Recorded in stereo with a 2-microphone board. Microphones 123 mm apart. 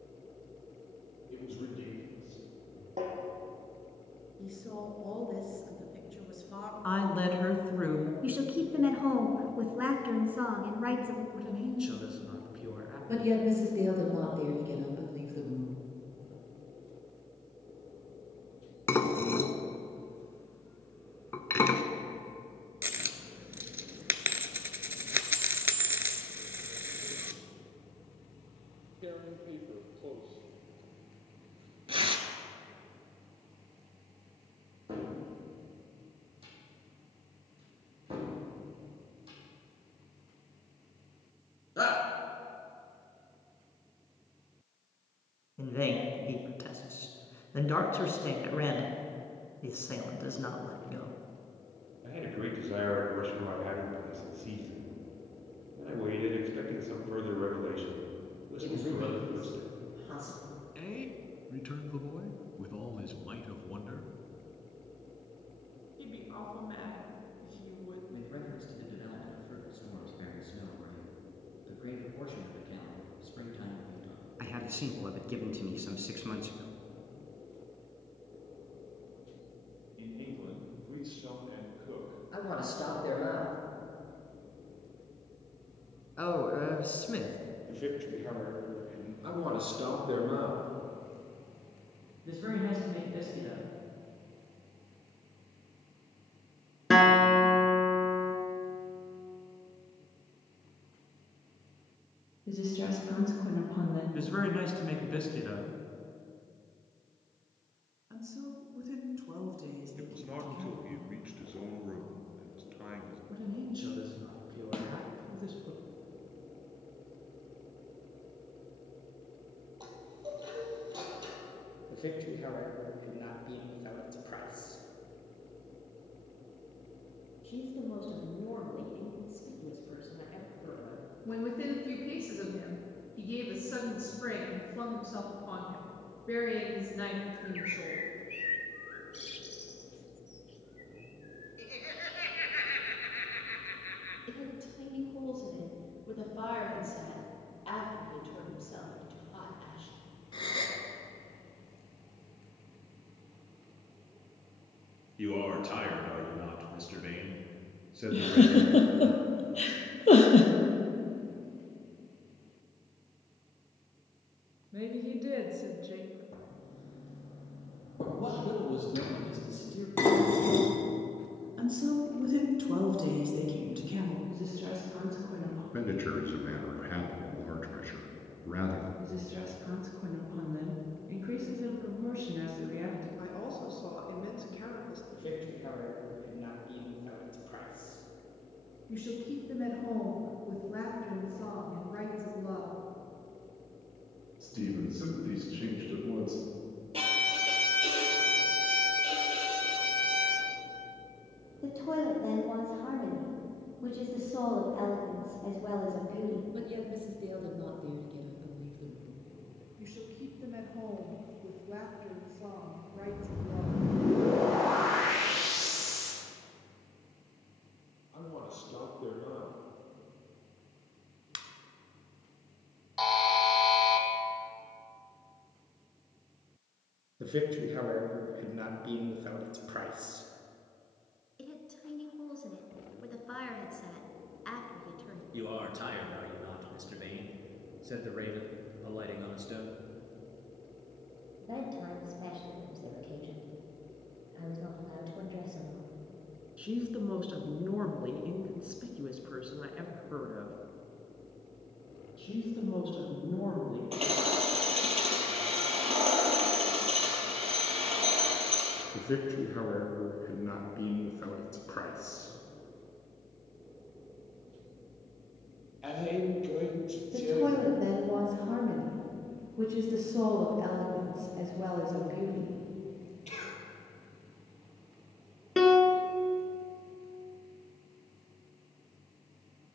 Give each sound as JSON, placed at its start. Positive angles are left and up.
{"t": 1.3, "sound": "a man speaking", "side_deg": 70, "distance_m": 4.5}
{"t": 3.0, "sound": "tapping", "side_deg": -80, "distance_m": 2.5}
{"t": 4.4, "sound": "a woman speaking", "side_deg": 0, "distance_m": 2.5}
{"t": 6.8, "sound": "a woman speaking", "side_deg": 15, "distance_m": 1.3}
{"t": 8.2, "sound": "a woman speaking", "side_deg": -15, "distance_m": 1.2}
{"t": 11.3, "sound": "a man speaking", "side_deg": -5, "distance_m": 1.9}
{"t": 13.1, "sound": "a woman speaking", "side_deg": -25, "distance_m": 2.5}
{"t": 18.9, "sound": "dishes clattering", "side_deg": 20, "distance_m": 0.7}
{"t": 22.8, "sound": "a dropped coin", "side_deg": -20, "distance_m": 0.5}
{"t": 29.0, "sound": "tearing paper", "side_deg": -45, "distance_m": 0.9}
{"t": 34.9, "sound": "a cupboard door", "side_deg": -50, "distance_m": 4.5}
{"t": 41.8, "sound": "a shout", "side_deg": 30, "distance_m": 1.7}
{"t": 45.6, "sound": "a man speaking", "side_deg": 20, "distance_m": 1.3}
{"t": 52.0, "sound": "a man speaking", "side_deg": -65, "distance_m": 3.5}
{"t": 58.6, "sound": "a man speaking", "side_deg": -20, "distance_m": 5.0}
{"t": 60.8, "sound": "a man speaking", "side_deg": 10, "distance_m": 1.1}
{"t": 66.0, "sound": "a woman speaking", "side_deg": 45, "distance_m": 1.7}
{"t": 68.1, "sound": "a man speaking", "side_deg": 45, "distance_m": 2.5}
{"t": 74.4, "sound": "a man speaking", "side_deg": -20, "distance_m": 1.1}
{"t": 80.0, "sound": "a man speaking", "side_deg": -40, "distance_m": 2.0}
{"t": 82.3, "sound": "a man speaking", "side_deg": 35, "distance_m": 3.0}
{"t": 86.2, "sound": "a man speaking", "side_deg": 15, "distance_m": 1.0}
{"t": 87.7, "sound": "a man speaking", "side_deg": 0, "distance_m": 3.0}
{"t": 89.2, "sound": "a man speaking", "side_deg": -45, "distance_m": 2.5}
{"t": 92.2, "sound": "a man speaking", "side_deg": -30, "distance_m": 2.0}
{"t": 96.9, "sound": "a guitar", "side_deg": 0, "distance_m": 1.5}
{"t": 102.5, "sound": "a woman speaking", "side_deg": 30, "distance_m": 3.5}
{"t": 104.1, "sound": "a man speaking", "side_deg": 10, "distance_m": 1.7}
{"t": 108.1, "sound": "a woman speaking", "side_deg": -25, "distance_m": 1.8}
{"t": 110.0, "sound": "a man speaking", "side_deg": -10, "distance_m": 1.7}
{"t": 113.3, "sound": "a man speaking", "side_deg": -40, "distance_m": 1.3}
{"t": 114.7, "sound": "a snare drum", "side_deg": 10, "distance_m": 1.4}
{"t": 119.8, "sound": "a chime", "side_deg": -35, "distance_m": 2.0}
{"t": 121.9, "sound": "a man speaking", "side_deg": 40, "distance_m": 2.0}
{"t": 127.4, "sound": "a woman speaking", "side_deg": 60, "distance_m": 2.0}
{"t": 131.2, "sound": "a woman speaking", "side_deg": 20, "distance_m": 1.5}
{"t": 137.3, "sound": "a bird", "side_deg": 70, "distance_m": 0.9}
{"t": 141.6, "sound": "laughter", "side_deg": 20, "distance_m": 1.8}
{"t": 144.3, "sound": "a woman speaking", "side_deg": 50, "distance_m": 4.0}
{"t": 150.3, "sound": "a gasp", "side_deg": 45, "distance_m": 1.8}
{"t": 155.2, "sound": "a man speaking", "side_deg": -10, "distance_m": 2.0}
{"t": 158.1, "sound": "a giggle", "side_deg": 70, "distance_m": 1.4}
{"t": 164.7, "sound": "a woman speaking", "side_deg": -30, "distance_m": 1.7}
{"t": 166.3, "sound": "writing", "side_deg": 70, "distance_m": 4.5}
{"t": 168.0, "sound": "a man speaking", "side_deg": 70, "distance_m": 3.5}
{"t": 170.0, "sound": "dishes clattering", "side_deg": 15, "distance_m": 2.5}
{"t": 171.6, "sound": "a woman speaking", "side_deg": -40, "distance_m": 2.0}
{"t": 174.3, "sound": "a woman speaking", "side_deg": -30, "distance_m": 5.0}
{"t": 175.7, "sound": "a man speaking", "side_deg": 20, "distance_m": 1.8}
{"t": 179.0, "sound": "a woman speaking", "side_deg": -25, "distance_m": 2.0}
{"t": 183.2, "sound": "a woman speaking", "side_deg": 40, "distance_m": 2.5}
{"t": 185.1, "sound": "a man speaking", "side_deg": 45, "distance_m": 3.5}
{"t": 188.9, "sound": "a woman speaking", "side_deg": 15, "distance_m": 2.0}
{"t": 194.4, "sound": "a man speaking", "side_deg": -45, "distance_m": 4.5}
{"t": 196.9, "sound": "a violin", "side_deg": -55, "distance_m": 2.0}
{"t": 201.6, "sound": "a woman speaking", "side_deg": 25, "distance_m": 3.5}
{"t": 206.5, "sound": "a woman speaking", "side_deg": -50, "distance_m": 1.8}
{"t": 209.8, "sound": "a woman speaking", "side_deg": -25, "distance_m": 2.0}
{"t": 212.9, "sound": "a whoosh", "side_deg": 0, "distance_m": 3.5}
{"t": 218.1, "sound": "a man speaking", "side_deg": 70, "distance_m": 3.0}
{"t": 221.3, "sound": "a ringtone", "side_deg": -45, "distance_m": 0.8}
{"t": 223.0, "sound": "a buzzer", "side_deg": 0, "distance_m": 1.5}
{"t": 227.2, "sound": "a man speaking", "side_deg": -40, "distance_m": 1.6}
{"t": 231.4, "sound": "a woman speaking", "side_deg": 5, "distance_m": 1.4}
{"t": 235.3, "sound": "a man speaking", "side_deg": -30, "distance_m": 1.8}
{"t": 241.4, "sound": "a woman speaking", "side_deg": -40, "distance_m": 2.5}
{"t": 246.6, "sound": "a woman speaking", "side_deg": -10, "distance_m": 1.4}
{"t": 252.2, "sound": "a woman speaking", "side_deg": 45, "distance_m": 4.0}
{"t": 253.9, "sound": "hammering", "side_deg": -55, "distance_m": 1.7}
{"t": 258.9, "sound": "a man speaking", "side_deg": 25, "distance_m": 1.1}
{"t": 265.8, "sound": "a man speaking", "side_deg": -5, "distance_m": 3.0}
{"t": 267.1, "sound": "a woman speaking", "side_deg": -25, "distance_m": 3.0}
{"t": 273.3, "sound": "a cough", "side_deg": 65, "distance_m": 3.5}
{"t": 275.6, "sound": "a piano", "side_deg": 0, "distance_m": 1.3}